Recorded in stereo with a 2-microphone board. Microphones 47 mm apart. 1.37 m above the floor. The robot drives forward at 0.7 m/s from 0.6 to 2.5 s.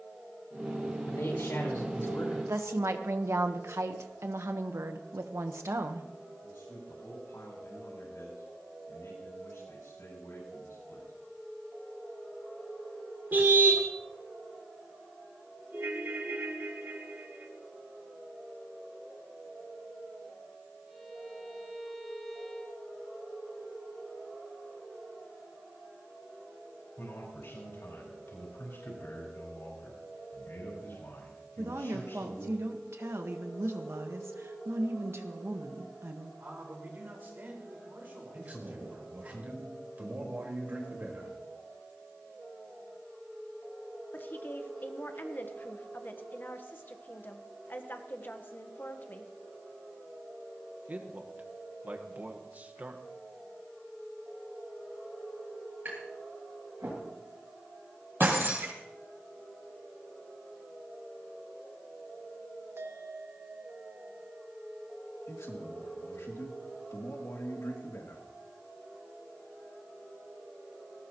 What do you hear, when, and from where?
1.1 s a man speaking: 75° left (ahead or behind), 5 m; by 2.4 s 65° left (ahead or behind), 5.5 m
2.5 s a woman speaking: 80° right, 1.3 m
6.4 s a man speaking: 85° left, 9 m
13.3 s a car horn: 45° right (ahead or behind), 2 m
15.7 s a ringtone: 60° right (ahead or behind), 4 m
20.9 s a violin: 10° right (ahead or behind), 10 m
27.0 s a man speaking: 60° left (ahead or behind), 5.5 m
31.6 s a woman speaking: 70° right (ahead or behind), 1.6 m
36.4 s a man speaking: 45° right (ahead or behind), 5.5 m
38.3 s a man speaking: 40° right (ahead or behind), 5 m
44.1 s a woman speaking: 45° left (ahead or behind), 1.4 m
50.9 s a man speaking: 35° right (ahead or behind), 1.5 m
55.9 s tapping: 45° right (ahead or behind), 9.5 m
58.2 s breaking glass: 50° right (ahead or behind), 4.5 m
62.8 s a bell: 65° right (ahead or behind), 1.2 m
65.3 s a man speaking: 80° left, 3 m